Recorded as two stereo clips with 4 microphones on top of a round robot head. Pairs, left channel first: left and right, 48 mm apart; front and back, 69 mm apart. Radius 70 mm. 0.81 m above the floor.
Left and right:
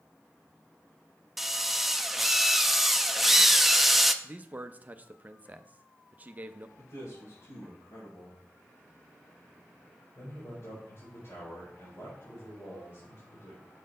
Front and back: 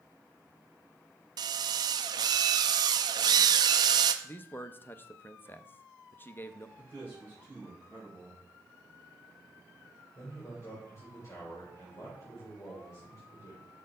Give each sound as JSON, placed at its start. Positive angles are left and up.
{"t": 1.4, "sound": "a drill", "azimuth_deg": -175, "distance_m": 0.6}
{"t": 4.2, "sound": "a man speaking", "azimuth_deg": -50, "distance_m": 0.6}
{"t": 6.8, "sound": "a man speaking", "azimuth_deg": 65, "distance_m": 5.0}
{"t": 10.2, "sound": "a man speaking", "azimuth_deg": 45, "distance_m": 4.0}